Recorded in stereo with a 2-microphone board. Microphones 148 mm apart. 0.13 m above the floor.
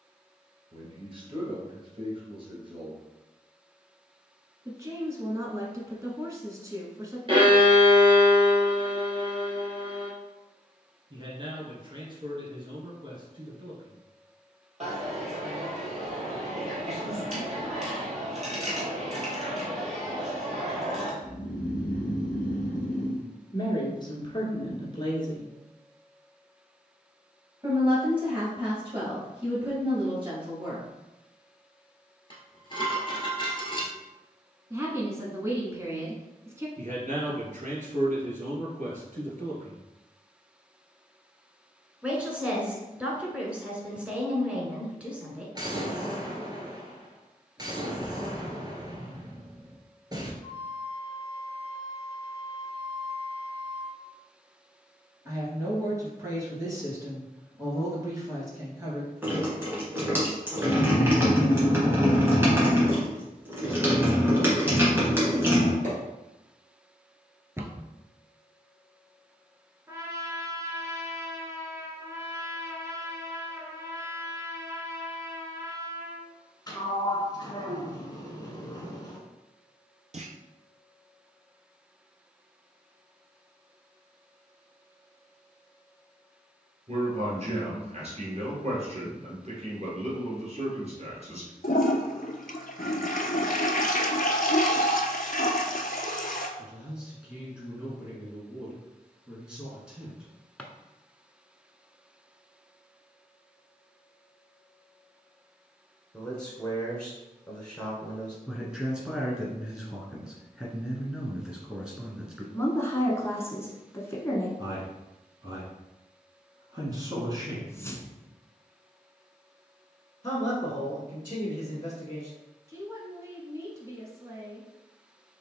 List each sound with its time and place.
0.7 s a man speaking: 35° right (ahead or behind), 2 m
4.7 s a woman speaking: 20° right (ahead or behind), 1.1 m
7.3 s a violin: 35° right (ahead or behind), 2 m
11.1 s a man speaking: 35° right (ahead or behind), 1.6 m
14.8 s a dropped coin: 50° right (ahead or behind), 1.8 m
21.2 s snoring: 65° left (ahead or behind), 1.1 m
23.5 s a woman speaking: 30° left (ahead or behind), 1.5 m
27.6 s a woman speaking: 35° right (ahead or behind), 2.5 m
32.3 s dishes clattering: 35° left (ahead or behind), 1.4 m
34.7 s a woman speaking: 20° right (ahead or behind), 1.0 m
36.8 s a man speaking: 55° right (ahead or behind), 1.9 m
42.0 s a woman speaking: 10° right (ahead or behind), 1.3 m
45.5 s an explosion: 30° right (ahead or behind), 1.1 m
50.4 s a flute: 35° left (ahead or behind), 1.5 m
55.2 s a woman speaking: 20° right (ahead or behind), 2 m
59.2 s dripping: 15° right (ahead or behind), 1.6 m
65.8 s a pop: 55° right (ahead or behind), 2 m
67.6 s a cupboard door: 15° right (ahead or behind), 0.6 m
69.9 s a trumpet: 20° right (ahead or behind), 1.0 m
76.7 s a sliding door: 25° left (ahead or behind), 1.1 m
80.1 s a clunk: 55° right (ahead or behind), 0.6 m
86.9 s a man speaking: 45° right (ahead or behind), 2.5 m
91.6 s a toilet flushing: 70° left (ahead or behind), 0.7 m
96.6 s a man speaking: 5° right (ahead or behind), 1.8 m
100.6 s a drawer: 10° left (ahead or behind), 0.6 m
106.1 s a man speaking: 10° left (ahead or behind), 1.1 m
108.5 s a man speaking: 5° right (ahead or behind), 1.6 m
112.5 s a woman speaking: 20° left (ahead or behind), 1.1 m
114.6 s a man speaking: 25° right (ahead or behind), 1.3 m
117.7 s a whoosh: 20° left (ahead or behind), 0.5 m
120.2 s a man speaking: 25° left (ahead or behind), 1.4 m
122.7 s a woman speaking: 20° right (ahead or behind), 1.0 m